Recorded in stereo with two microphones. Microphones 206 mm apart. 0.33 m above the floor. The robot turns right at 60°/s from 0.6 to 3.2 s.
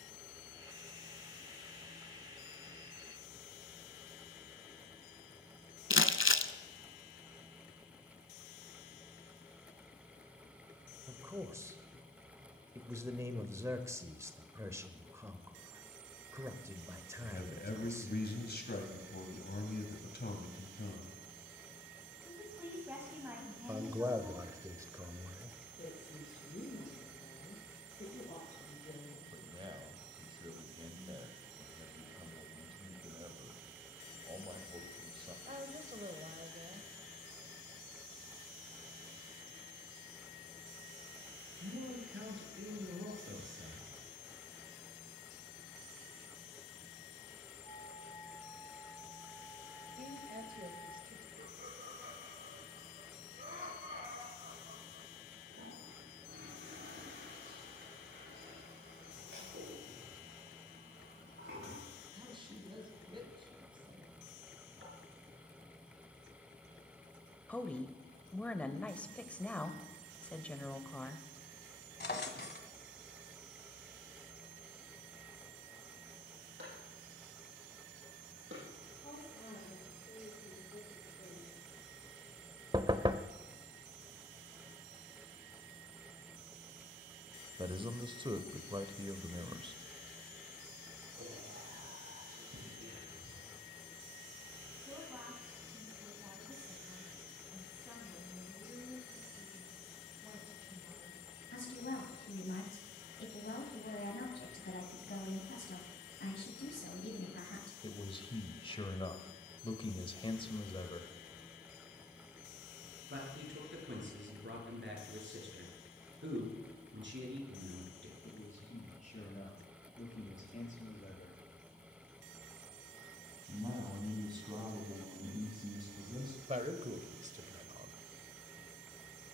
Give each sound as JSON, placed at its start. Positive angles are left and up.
{"t": 5.9, "sound": "crumpling", "side_deg": 75, "distance_m": 0.7}
{"t": 11.1, "sound": "a man speaking", "side_deg": -15, "distance_m": 1.0}
{"t": 17.2, "sound": "a man speaking", "side_deg": 55, "distance_m": 2.5}
{"t": 22.2, "sound": "a woman speaking", "side_deg": -10, "distance_m": 2.0}
{"t": 23.7, "sound": "a man speaking", "side_deg": -15, "distance_m": 1.1}
{"t": 25.8, "sound": "a woman speaking", "side_deg": 35, "distance_m": 5.0}
{"t": 29.3, "sound": "a man speaking", "side_deg": -25, "distance_m": 1.8}
{"t": 35.5, "sound": "a woman speaking", "side_deg": -35, "distance_m": 1.0}
{"t": 41.6, "sound": "a man speaking", "side_deg": -65, "distance_m": 5.0}
{"t": 47.6, "sound": "a flute", "side_deg": 70, "distance_m": 5.5}
{"t": 50.0, "sound": "a woman speaking", "side_deg": -45, "distance_m": 1.6}
{"t": 51.4, "sound": "laughter", "side_deg": -65, "distance_m": 9.5}
{"t": 55.5, "sound": "a toilet flushing", "side_deg": -80, "distance_m": 10.0}
{"t": 62.1, "sound": "a woman speaking", "side_deg": -25, "distance_m": 3.0}
{"t": 64.8, "sound": "tapping", "side_deg": -75, "distance_m": 4.0}
{"t": 67.5, "sound": "a woman speaking", "side_deg": 5, "distance_m": 1.0}
{"t": 72.0, "sound": "a drawer", "side_deg": 55, "distance_m": 1.0}
{"t": 76.6, "sound": "a clap", "side_deg": -75, "distance_m": 8.5}
{"t": 79.0, "sound": "a woman speaking", "side_deg": 30, "distance_m": 5.5}
{"t": 82.7, "sound": "knocking", "side_deg": -20, "distance_m": 0.6}
{"t": 87.6, "sound": "a man speaking", "side_deg": -25, "distance_m": 0.9}
{"t": 91.2, "sound": "whispering", "side_deg": -85, "distance_m": 10.0}
{"t": 94.8, "sound": "a woman speaking", "side_deg": -10, "distance_m": 3.0}
{"t": 101.5, "sound": "a woman speaking", "side_deg": 60, "distance_m": 2.0}
{"t": 107.8, "sound": "a man speaking", "side_deg": 25, "distance_m": 1.3}
{"t": 113.1, "sound": "a man speaking", "side_deg": -65, "distance_m": 5.5}
{"t": 118.2, "sound": "a man speaking", "side_deg": 35, "distance_m": 5.5}
{"t": 123.5, "sound": "a man speaking", "side_deg": -20, "distance_m": 2.5}
{"t": 126.5, "sound": "a man speaking", "side_deg": -35, "distance_m": 1.0}